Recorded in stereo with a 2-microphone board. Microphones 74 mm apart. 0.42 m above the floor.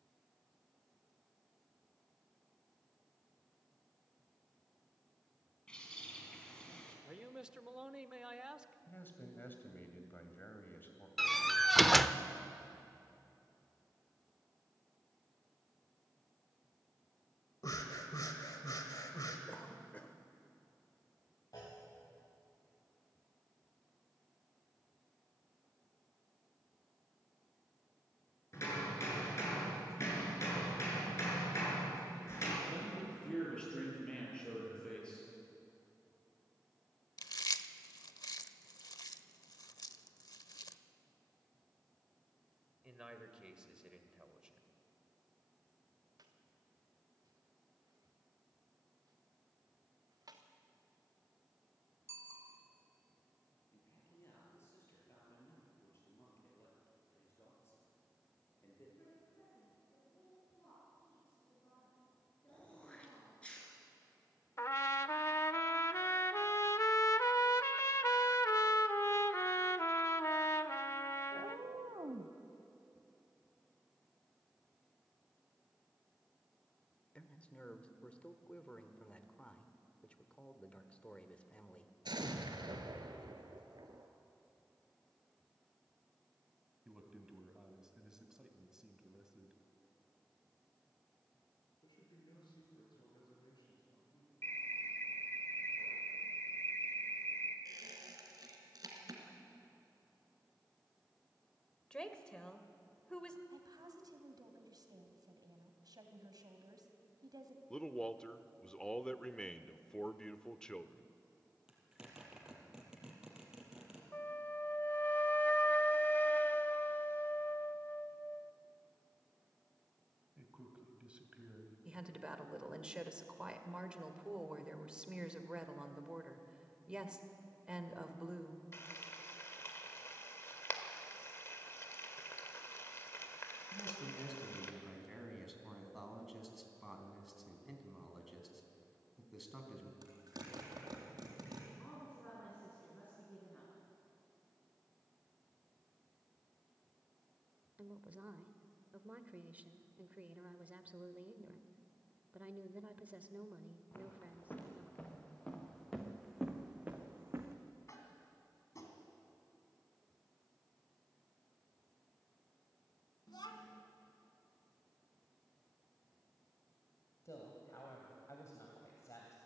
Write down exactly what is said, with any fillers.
Are you Mister Maloney, may I ask? It has been estimated by various organizations. Fear of a strange man showed in her face. In neither case is it intelligent. The young sister found a note which the monk had left for his godson. And then... For his present, the whole flock keeps the body. Does his body... Ernest's nerves were still quivering from that cry, which recalled the dark story of his family. He looked into her eyes, and his excitement seemed arrested. There should be no secrets or reservations from you. Drakestail? Who was... I positively don't understand, said Anna, shrugging her shoulders. He doesn't... Little Walter was all that remained of four beautiful children. They quickly disappeared. He hunted about a little and showed us a quiet marginal pool where there were smears of red along the border. Yes, and of blue. It has been estimated by various ornithologists, botanists, and entomologists that the stump is... All this about my sister must be given up. And what was I? Of my creation and creator I was absolutely ignorant. But I knew that I possessed no money, no friends, no... Still, however, I was not quite satisfied.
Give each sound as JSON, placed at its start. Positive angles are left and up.
{"t": 5.7, "sound": "a bird", "side_deg": 15, "distance_m": 3.5}
{"t": 7.0, "sound": "a man speaking", "side_deg": -15, "distance_m": 0.8}
{"t": 8.9, "sound": "a man speaking", "side_deg": 30, "distance_m": 2.5}
{"t": 11.2, "sound": "a door slam", "side_deg": 0, "distance_m": 0.7}
{"t": 17.6, "sound": "breathing", "side_deg": 55, "distance_m": 2.5}
{"t": 19.5, "sound": "a cough", "side_deg": 20, "distance_m": 1.3}
{"t": 21.5, "sound": "a clunk", "side_deg": 55, "distance_m": 8.5}
{"t": 28.5, "sound": "hammering", "side_deg": 40, "distance_m": 6.0}
{"t": 32.6, "sound": "a man speaking", "side_deg": 15, "distance_m": 8.5}
{"t": 37.2, "sound": "chewing", "side_deg": 60, "distance_m": 0.7}
{"t": 42.8, "sound": "a man speaking", "side_deg": -10, "distance_m": 2.0}
{"t": 46.2, "sound": "a squeak", "side_deg": -55, "distance_m": 2.5}
{"t": 52.1, "sound": "a bicycle bell", "side_deg": -40, "distance_m": 3.0}
{"t": 53.7, "sound": "a man speaking", "side_deg": 35, "distance_m": 7.5}
{"t": 59.0, "sound": "a woman speaking", "side_deg": 35, "distance_m": 7.0}
{"t": 62.5, "sound": "throat clearing", "side_deg": 15, "distance_m": 4.5}
{"t": 64.6, "sound": "a trumpet", "side_deg": 40, "distance_m": 0.7}
{"t": 71.3, "sound": "a cat meowing", "side_deg": -75, "distance_m": 1.1}
{"t": 77.2, "sound": "a man speaking", "side_deg": 15, "distance_m": 1.5}
{"t": 82.0, "sound": "an explosion", "side_deg": -80, "distance_m": 1.9}
{"t": 86.8, "sound": "a man speaking", "side_deg": -5, "distance_m": 2.0}
{"t": 91.8, "sound": "a man speaking", "side_deg": 85, "distance_m": 7.5}
{"t": 94.4, "sound": "an alarm", "side_deg": 40, "distance_m": 2.5}
{"t": 97.7, "sound": "a squeak", "side_deg": -60, "distance_m": 3.0}
{"t": 101.9, "sound": "a woman speaking", "side_deg": 15, "distance_m": 1.3}
{"t": 103.5, "sound": "a woman speaking", "side_deg": -65, "distance_m": 2.5}
{"t": 107.7, "sound": "a man speaking", "side_deg": 10, "distance_m": 0.8}
{"t": 111.7, "sound": "a zipper", "side_deg": -10, "distance_m": 3.5}
{"t": 114.1, "sound": "a flute", "side_deg": 25, "distance_m": 0.6}
{"t": 120.4, "sound": "a man speaking", "side_deg": -15, "distance_m": 2.5}
{"t": 121.8, "sound": "a woman speaking", "side_deg": -15, "distance_m": 1.8}
{"t": 128.7, "sound": "frying", "side_deg": 35, "distance_m": 1.5}
{"t": 133.7, "sound": "a man speaking", "side_deg": 0, "distance_m": 3.5}
{"t": 140.0, "sound": "a zipper", "side_deg": -60, "distance_m": 3.5}
{"t": 141.8, "sound": "a woman speaking", "side_deg": 25, "distance_m": 5.5}
{"t": 147.8, "sound": "a woman speaking", "side_deg": -20, "distance_m": 1.2}
{"t": 153.9, "sound": "footsteps", "side_deg": 30, "distance_m": 4.5}
{"t": 157.9, "sound": "tapping", "side_deg": 45, "distance_m": 3.0}
{"t": 163.3, "sound": "a child speaking", "side_deg": 75, "distance_m": 3.0}
{"t": 167.2, "sound": "a man speaking", "side_deg": 45, "distance_m": 2.5}